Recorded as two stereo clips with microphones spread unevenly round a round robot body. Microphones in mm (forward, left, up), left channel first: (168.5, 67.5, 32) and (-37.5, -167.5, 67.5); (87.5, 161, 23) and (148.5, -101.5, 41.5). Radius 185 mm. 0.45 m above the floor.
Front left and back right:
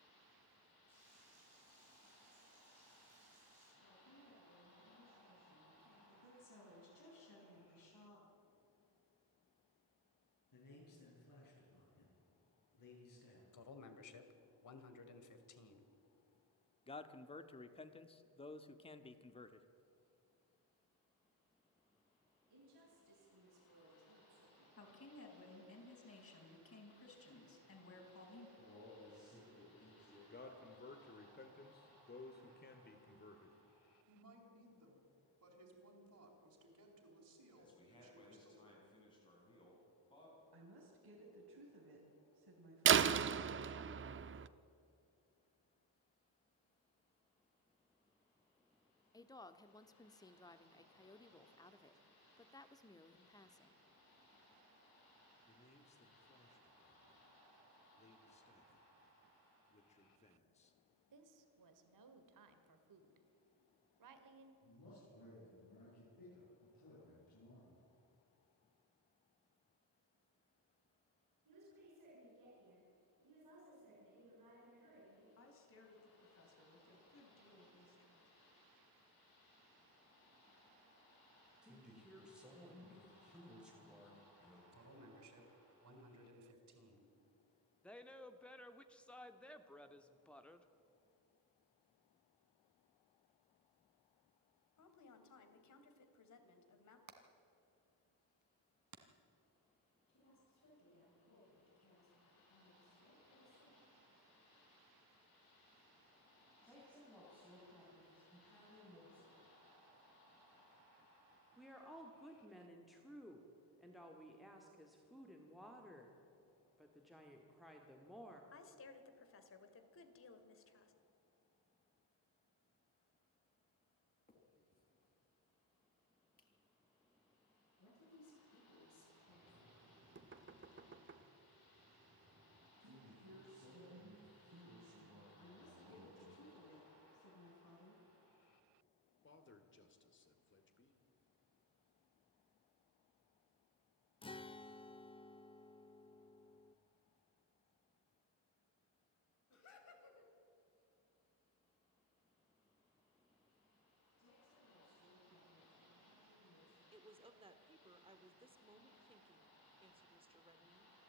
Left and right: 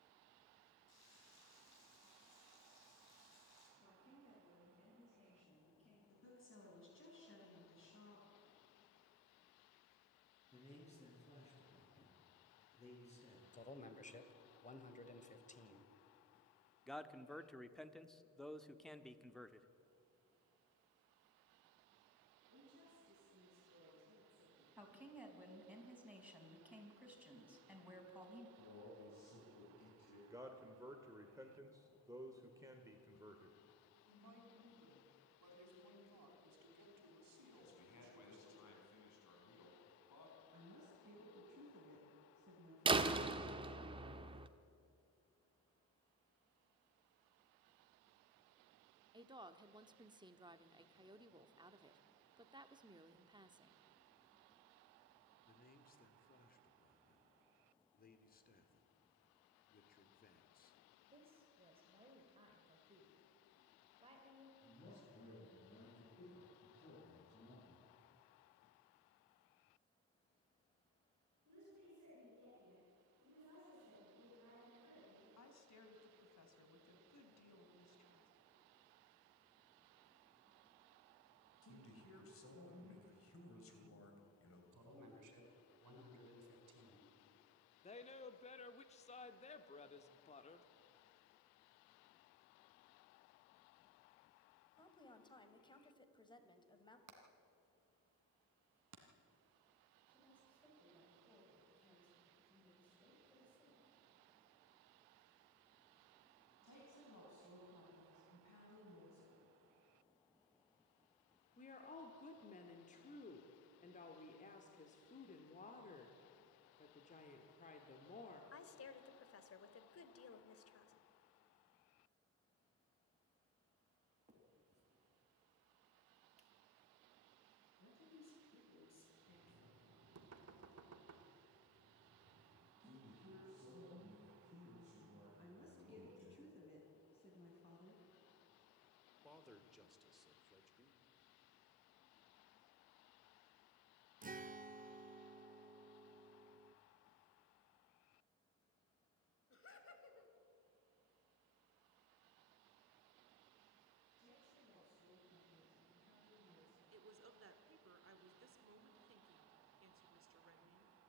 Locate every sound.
0.9 s frying: 145° left, 6 m
3.8 s a woman speaking: 40° left, 8 m
6.1 s a woman speaking: 65° left, 5 m
10.5 s a man speaking: 40° left, 8.5 m
13.5 s a man speaking: 45° left, 2 m
16.9 s a man speaking: 25° left, 1.1 m
22.5 s a woman speaking: 140° right, 9 m
24.8 s a woman speaking: 10° left, 4.5 m
28.6 s a man speaking: 115° left, 4.5 m
30.3 s a man speaking: straight ahead, 1.7 m
34.1 s a woman speaking: 105° right, 4 m
37.5 s a man speaking: 125° left, 4.5 m
40.5 s a woman speaking: 140° right, 3 m
42.9 s a door slam: 140° right, 0.6 m
49.1 s a woman speaking: 10° right, 1.0 m
55.5 s a man speaking: 95° left, 1.6 m
61.1 s a woman speaking: 150° right, 1.8 m
64.6 s a man speaking: 50° left, 9.5 m
71.5 s a woman speaking: 125° right, 6.5 m
75.4 s a woman speaking: 100° left, 3 m
81.6 s a man speaking: 140° left, 3 m
84.7 s a man speaking: 100° right, 4 m
87.8 s a woman speaking: 120° left, 0.9 m
94.8 s a woman speaking: 30° left, 2.5 m
97.1 s hammering: 115° right, 1.8 m
100.1 s a woman speaking: 20° left, 10 m
106.6 s a woman speaking: 135° left, 4 m
111.6 s a woman speaking: 130° left, 1.4 m
118.5 s a woman speaking: 90° left, 1.6 m
124.3 s a finger snap: 10° right, 3.5 m
127.8 s a man speaking: 85° left, 8.5 m
129.3 s knocking: 80° right, 1.4 m
132.8 s a man speaking: 160° right, 4.5 m
135.4 s a woman speaking: 35° left, 4 m
139.2 s a man speaking: 15° left, 2 m
144.2 s a guitar: 20° right, 0.8 m
149.5 s laughter: 75° left, 3 m
154.2 s a woman speaking: 60° left, 7 m
156.9 s a woman speaking: 60° right, 1.6 m